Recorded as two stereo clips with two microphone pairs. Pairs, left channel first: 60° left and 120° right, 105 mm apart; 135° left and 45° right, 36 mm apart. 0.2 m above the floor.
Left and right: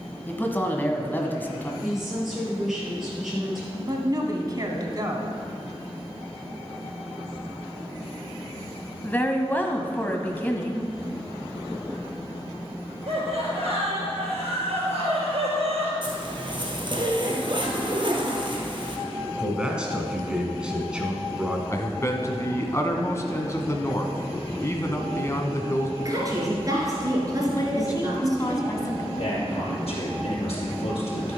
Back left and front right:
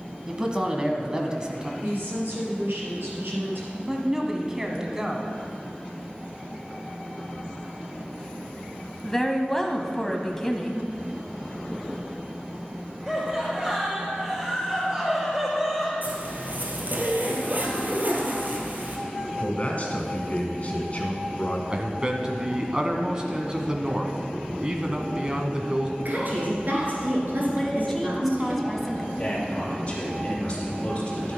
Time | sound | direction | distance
0.3 | a man speaking | 5° left | 1.3 m
1.8 | a woman speaking | 30° right | 4.5 m
3.7 | a woman speaking | 110° right | 1.3 m
9.0 | a woman speaking | 75° left | 1.0 m
13.1 | laughter | 115° right | 5 m
16.0 | a zipper | 80° right | 2.0 m
19.4 | a man speaking | 160° left | 2 m
21.7 | a man speaking | 10° left | 1.4 m
26.0 | a woman speaking | 65° right | 2.5 m
27.5 | a woman speaking | 55° left | 1.3 m
29.2 | a man speaking | 75° left | 3 m